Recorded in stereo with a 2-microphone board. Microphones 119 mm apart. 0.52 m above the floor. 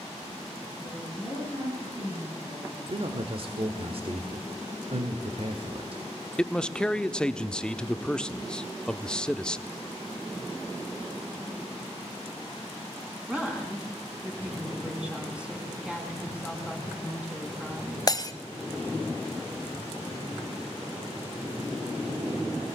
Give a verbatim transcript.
Do not let us forecast evil, only prepare for it. It must carry its agency to the persons of the citizen. Run, repeated the British officer, gathering himself up to military pride.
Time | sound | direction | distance
0.8 | a woman speaking | 20° right (ahead or behind) | 10 m
2.9 | a man speaking | 50° right (ahead or behind) | 1.6 m
6.4 | a man speaking | 5° left (ahead or behind) | 0.9 m
13.3 | a woman speaking | 10° right (ahead or behind) | 5 m
18.1 | breaking glass | 35° left (ahead or behind) | 0.8 m